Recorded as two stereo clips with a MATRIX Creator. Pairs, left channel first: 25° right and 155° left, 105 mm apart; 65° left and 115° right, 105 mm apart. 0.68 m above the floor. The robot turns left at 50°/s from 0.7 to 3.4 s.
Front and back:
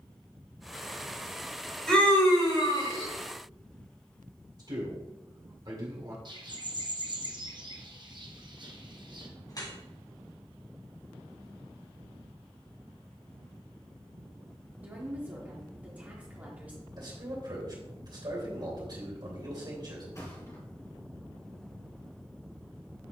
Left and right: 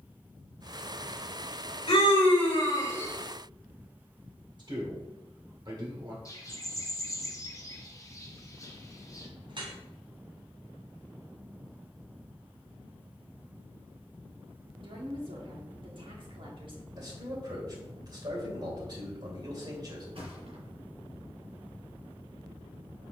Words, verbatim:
Still, I didn't want to. During Mazurka, the tax collectors... As spring approached, the starving multitude on Ile Saint Joseph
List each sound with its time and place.
1.9 s a scream: 60° left, 2 m; by 3.1 s straight ahead, 2 m
4.6 s a man speaking: 155° right, 1.9 m
6.2 s a bird: 120° left, 0.8 m
9.5 s dripping: 75° right, 1.7 m
14.8 s a woman speaking: 130° right, 1.9 m
17.0 s a man speaking: 155° right, 3 m
20.1 s a thud: 80° right, 2.5 m